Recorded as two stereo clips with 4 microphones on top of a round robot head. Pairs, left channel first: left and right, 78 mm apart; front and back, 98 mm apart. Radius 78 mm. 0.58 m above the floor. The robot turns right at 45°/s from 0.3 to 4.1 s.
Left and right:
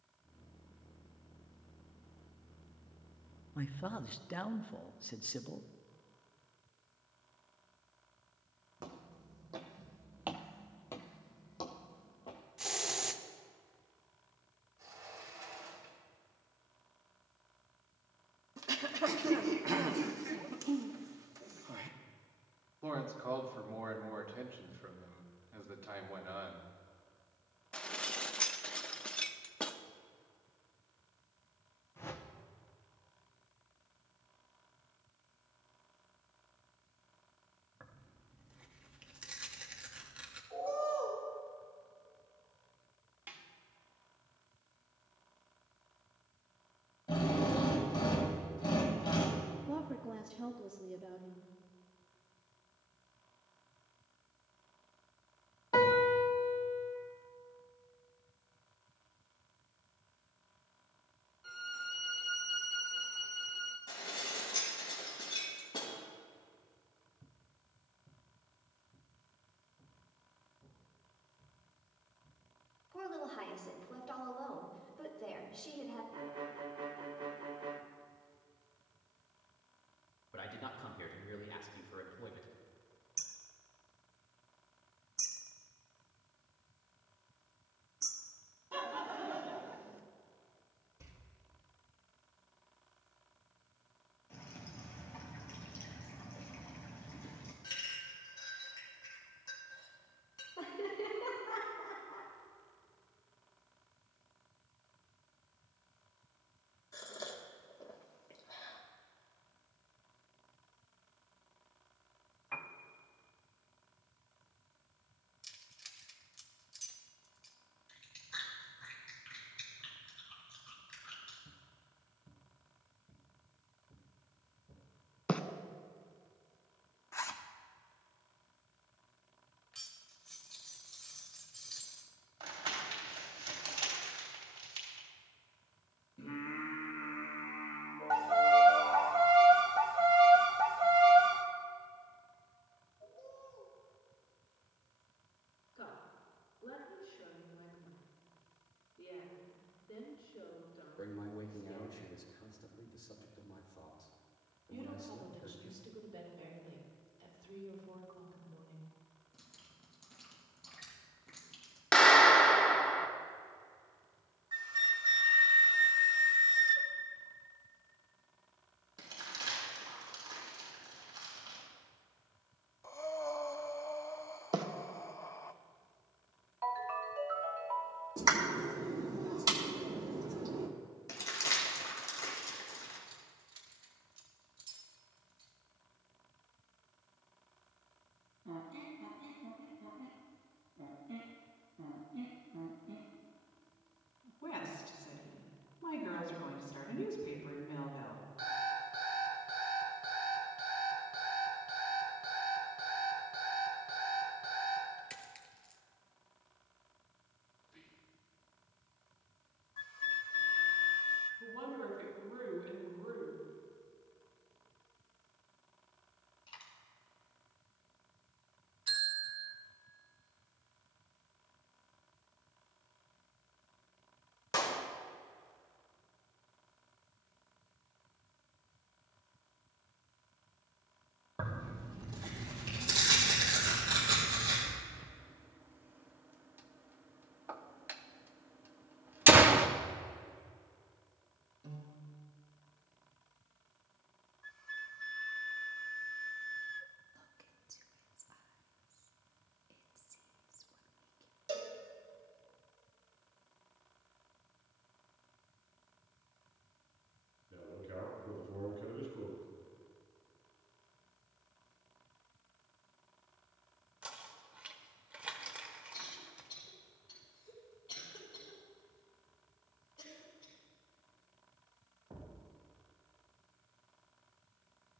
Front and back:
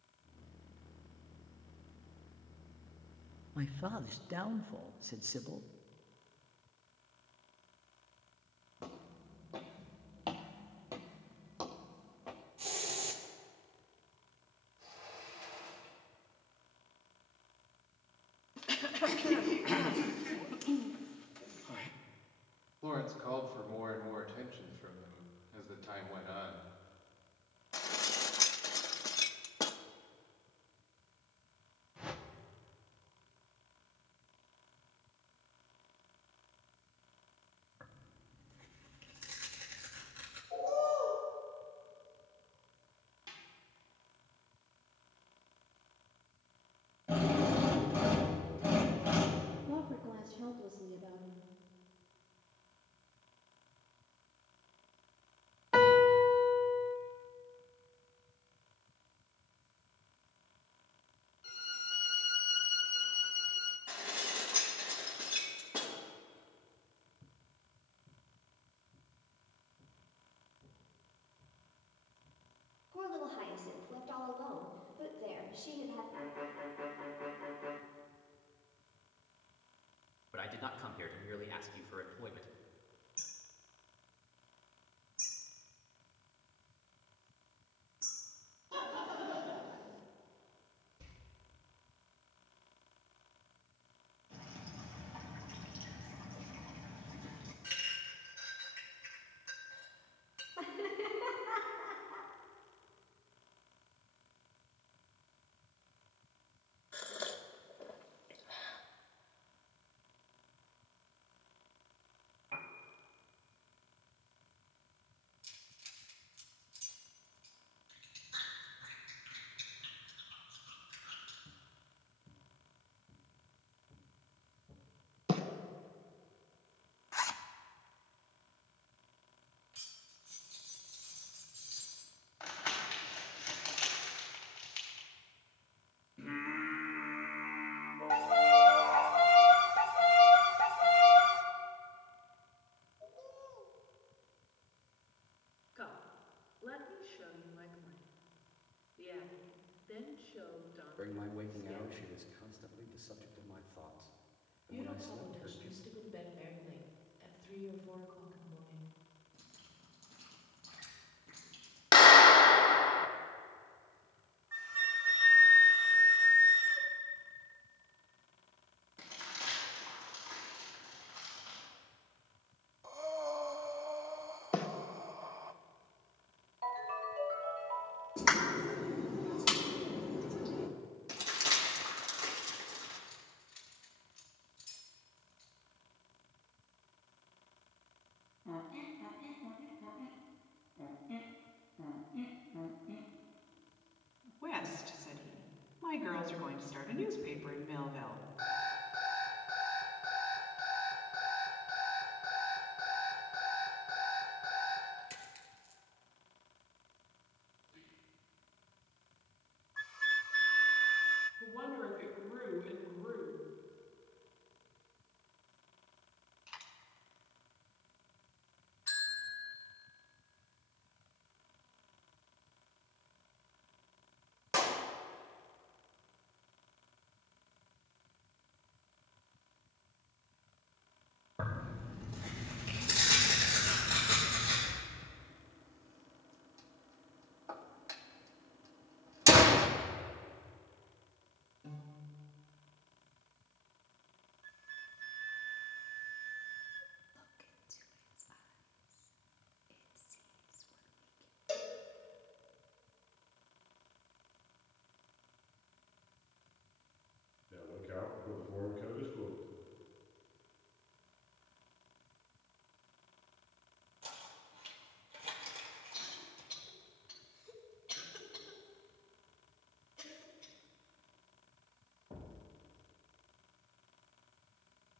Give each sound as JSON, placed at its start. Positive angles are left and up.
{"t": 3.5, "sound": "a man speaking", "azimuth_deg": 115, "distance_m": 0.6}
{"t": 8.8, "sound": "footsteps", "azimuth_deg": -110, "distance_m": 1.7}
{"t": 12.6, "sound": "a hiss", "azimuth_deg": -175, "distance_m": 0.9}
{"t": 14.8, "sound": "a sliding door", "azimuth_deg": -130, "distance_m": 1.7}
{"t": 18.6, "sound": "throat clearing", "azimuth_deg": -80, "distance_m": 0.9}
{"t": 22.8, "sound": "a man speaking", "azimuth_deg": -140, "distance_m": 2.0}
{"t": 27.7, "sound": "dishes clattering", "azimuth_deg": 20, "distance_m": 0.6}
{"t": 32.0, "sound": "a whoosh", "azimuth_deg": 105, "distance_m": 0.9}
{"t": 37.8, "sound": "tearing paper", "azimuth_deg": -150, "distance_m": 1.4}
{"t": 40.5, "sound": "a bird", "azimuth_deg": -155, "distance_m": 5.5}
{"t": 43.3, "sound": "a snare drum", "azimuth_deg": -150, "distance_m": 1.8}
{"t": 47.1, "sound": "a drill", "azimuth_deg": 110, "distance_m": 2.5}
{"t": 49.7, "sound": "a woman speaking", "azimuth_deg": -165, "distance_m": 0.9}
{"t": 55.7, "sound": "a piano", "azimuth_deg": 95, "distance_m": 1.7}
{"t": 61.4, "sound": "a violin", "azimuth_deg": 0, "distance_m": 0.9}
{"t": 63.9, "sound": "dishes clattering", "azimuth_deg": 105, "distance_m": 3.5}
{"t": 67.2, "sound": "footsteps", "azimuth_deg": -150, "distance_m": 2.0}
{"t": 72.9, "sound": "a woman speaking", "azimuth_deg": 170, "distance_m": 3.5}
{"t": 76.1, "sound": "a violin", "azimuth_deg": -105, "distance_m": 0.9}
{"t": 80.3, "sound": "a man speaking", "azimuth_deg": 55, "distance_m": 2.0}
{"t": 83.2, "sound": "hammering", "azimuth_deg": -135, "distance_m": 1.6}
{"t": 88.7, "sound": "laughter", "azimuth_deg": -150, "distance_m": 1.2}
{"t": 91.0, "sound": "a door slam", "azimuth_deg": -135, "distance_m": 2.5}
{"t": 94.3, "sound": "dripping", "azimuth_deg": 150, "distance_m": 2.5}
{"t": 97.6, "sound": "a clink", "azimuth_deg": 115, "distance_m": 4.0}
{"t": 100.6, "sound": "laughter", "azimuth_deg": 115, "distance_m": 4.5}
{"t": 106.9, "sound": "a gasp", "azimuth_deg": 65, "distance_m": 1.4}
{"t": 112.5, "sound": "a piano", "azimuth_deg": 165, "distance_m": 1.0}
{"t": 115.4, "sound": "keys jangling", "azimuth_deg": 180, "distance_m": 1.8}
{"t": 117.9, "sound": "chewing", "azimuth_deg": 165, "distance_m": 5.0}
{"t": 121.5, "sound": "footsteps", "azimuth_deg": -150, "distance_m": 3.0}
{"t": 125.3, "sound": "a bird", "azimuth_deg": 160, "distance_m": 0.8}
{"t": 127.1, "sound": "a zipper", "azimuth_deg": 45, "distance_m": 0.6}
{"t": 129.7, "sound": "cutlery clinking", "azimuth_deg": 175, "distance_m": 1.9}
{"t": 132.4, "sound": "crumpling", "azimuth_deg": -80, "distance_m": 3.0}
{"t": 136.2, "sound": "singing", "azimuth_deg": 95, "distance_m": 2.0}
{"t": 138.1, "sound": "a violin", "azimuth_deg": -30, "distance_m": 0.6}
{"t": 143.0, "sound": "a bird", "azimuth_deg": 95, "distance_m": 3.0}
{"t": 145.8, "sound": "a woman speaking", "azimuth_deg": 80, "distance_m": 5.0}
{"t": 151.0, "sound": "a man speaking", "azimuth_deg": 105, "distance_m": 2.5}
{"t": 154.7, "sound": "a woman speaking", "azimuth_deg": -90, "distance_m": 3.0}
{"t": 159.3, "sound": "dripping", "azimuth_deg": 175, "distance_m": 4.0}
{"t": 161.9, "sound": "a clap", "azimuth_deg": 15, "distance_m": 1.1}
{"t": 164.5, "sound": "a flute", "azimuth_deg": -110, "distance_m": 1.2}
{"t": 169.0, "sound": "crumpling", "azimuth_deg": -115, "distance_m": 5.0}
{"t": 172.8, "sound": "breathing", "azimuth_deg": 130, "distance_m": 0.6}
{"t": 174.5, "sound": "a bird", "azimuth_deg": -75, "distance_m": 0.9}
{"t": 176.6, "sound": "a ringtone", "azimuth_deg": -150, "distance_m": 2.0}
{"t": 178.2, "sound": "a pop", "azimuth_deg": -85, "distance_m": 1.2}
{"t": 181.1, "sound": "crumpling", "azimuth_deg": 130, "distance_m": 4.0}
{"t": 183.1, "sound": "keys jangling", "azimuth_deg": -85, "distance_m": 2.0}
{"t": 188.4, "sound": "a squeak", "azimuth_deg": -80, "distance_m": 4.0}
{"t": 194.4, "sound": "a woman speaking", "azimuth_deg": 80, "distance_m": 4.5}
{"t": 198.4, "sound": "an alarm clock", "azimuth_deg": -80, "distance_m": 3.0}
{"t": 205.1, "sound": "a dropped coin", "azimuth_deg": 165, "distance_m": 1.6}
{"t": 207.6, "sound": "whispering", "azimuth_deg": 170, "distance_m": 1.5}
{"t": 209.8, "sound": "a flute", "azimuth_deg": 80, "distance_m": 0.5}
{"t": 211.4, "sound": "a woman speaking", "azimuth_deg": -90, "distance_m": 5.5}
{"t": 216.5, "sound": "a dropped coin", "azimuth_deg": 95, "distance_m": 1.7}
{"t": 218.9, "sound": "a bell", "azimuth_deg": -75, "distance_m": 1.5}
{"t": 224.5, "sound": "a clap", "azimuth_deg": 125, "distance_m": 1.9}
{"t": 231.4, "sound": "tearing paper", "azimuth_deg": -120, "distance_m": 3.5}
{"t": 234.7, "sound": "a door slam", "azimuth_deg": -145, "distance_m": 0.9}
{"t": 241.6, "sound": "a piano", "azimuth_deg": -115, "distance_m": 3.0}
{"t": 244.4, "sound": "a flute", "azimuth_deg": 170, "distance_m": 0.5}
{"t": 247.2, "sound": "whispering", "azimuth_deg": -60, "distance_m": 1.0}
{"t": 251.5, "sound": "a cowbell", "azimuth_deg": -100, "distance_m": 2.5}
{"t": 257.5, "sound": "a man speaking", "azimuth_deg": -85, "distance_m": 5.5}
{"t": 264.0, "sound": "knocking", "azimuth_deg": -165, "distance_m": 1.4}
{"t": 265.9, "sound": "a cough", "azimuth_deg": 100, "distance_m": 5.0}
{"t": 272.1, "sound": "a thud", "azimuth_deg": -135, "distance_m": 4.5}